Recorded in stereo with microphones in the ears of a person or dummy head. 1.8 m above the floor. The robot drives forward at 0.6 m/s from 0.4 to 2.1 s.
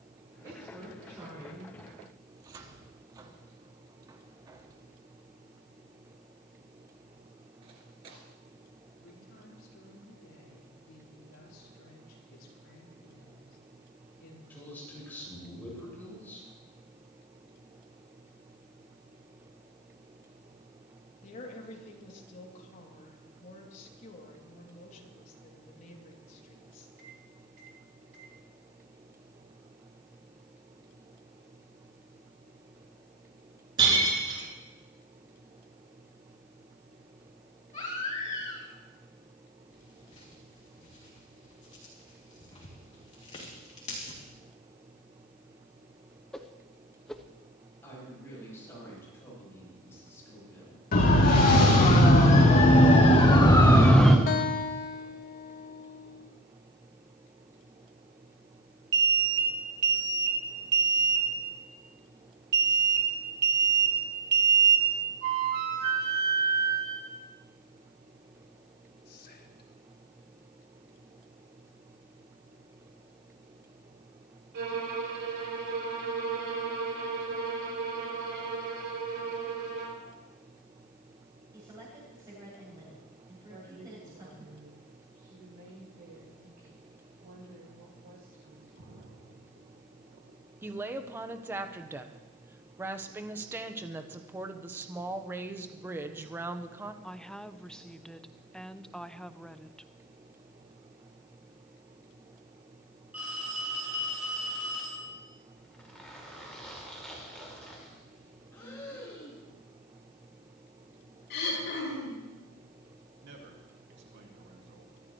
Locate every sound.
0.4 s a woman speaking: 20° right (ahead or behind), 5 m
2.3 s a cupboard door: 25° right (ahead or behind), 1.5 m
7.6 s footsteps: 20° right (ahead or behind), 1.8 m
9.0 s a woman speaking: 65° left (ahead or behind), 4.5 m
14.5 s a man speaking: 10° left (ahead or behind), 8 m
21.2 s a woman speaking: 40° left (ahead or behind), 3 m
27.0 s a microwave: 75° right (ahead or behind), 2 m
33.8 s breaking glass: 30° right (ahead or behind), 5 m
37.7 s a baby crying: 30° left (ahead or behind), 3 m
39.7 s tearing paper: 30° left (ahead or behind), 2.5 m
46.3 s a whoosh: centre (ahead or behind), 0.8 m
47.8 s a woman speaking: 15° left (ahead or behind), 9.5 m
50.9 s a siren: 45° left (ahead or behind), 3 m; by 54.2 s centre (ahead or behind), 0.9 m
54.3 s a guitar: 40° left (ahead or behind), 0.6 m
58.9 s an alarm: 60° right (ahead or behind), 1.4 m
65.2 s a flute: 65° right (ahead or behind), 2 m
69.0 s whispering: 50° left (ahead or behind), 1.1 m
74.5 s a violin: 70° right (ahead or behind), 4 m
81.5 s a woman speaking: 20° right (ahead or behind), 8 m
83.5 s a woman speaking: 50° right (ahead or behind), 8 m
88.8 s a splash: 65° right (ahead or behind), 1.7 m
90.6 s a woman speaking: 15° right (ahead or behind), 1.0 m
97.0 s a woman speaking: centre (ahead or behind), 0.5 m
103.1 s a phone ringing: 10° right (ahead or behind), 9.5 m
105.6 s a zipper: centre (ahead or behind), 3 m
108.5 s breathing: 15° left (ahead or behind), 1.5 m
111.3 s throat clearing: 60° left (ahead or behind), 6.5 m
113.2 s a man speaking: 55° right (ahead or behind), 2 m